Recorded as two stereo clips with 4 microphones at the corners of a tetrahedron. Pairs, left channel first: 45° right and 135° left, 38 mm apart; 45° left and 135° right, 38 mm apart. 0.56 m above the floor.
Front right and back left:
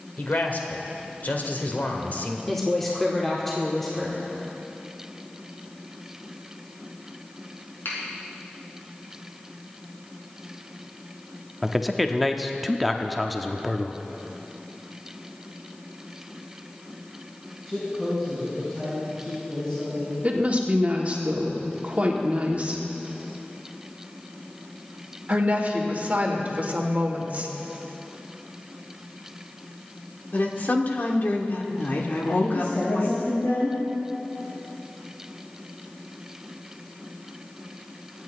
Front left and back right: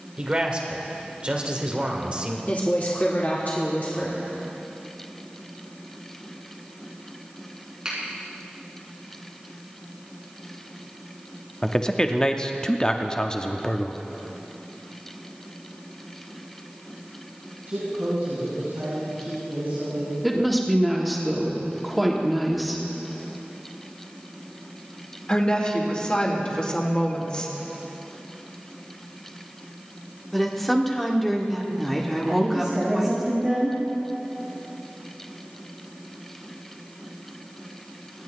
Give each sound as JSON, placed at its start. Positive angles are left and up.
{"t": 0.2, "sound": "a man speaking", "azimuth_deg": -75, "distance_m": 1.6}
{"t": 2.5, "sound": "a woman speaking", "azimuth_deg": 40, "distance_m": 1.6}
{"t": 7.8, "sound": "a finger snap", "azimuth_deg": -65, "distance_m": 4.5}
{"t": 11.6, "sound": "a man speaking", "azimuth_deg": 55, "distance_m": 0.6}
{"t": 17.7, "sound": "a man speaking", "azimuth_deg": -115, "distance_m": 4.0}
{"t": 20.2, "sound": "a woman speaking", "azimuth_deg": 130, "distance_m": 1.4}
{"t": 25.3, "sound": "a woman speaking", "azimuth_deg": 100, "distance_m": 1.8}
{"t": 30.3, "sound": "a woman speaking", "azimuth_deg": -40, "distance_m": 1.4}
{"t": 32.2, "sound": "a woman speaking", "azimuth_deg": -65, "distance_m": 4.5}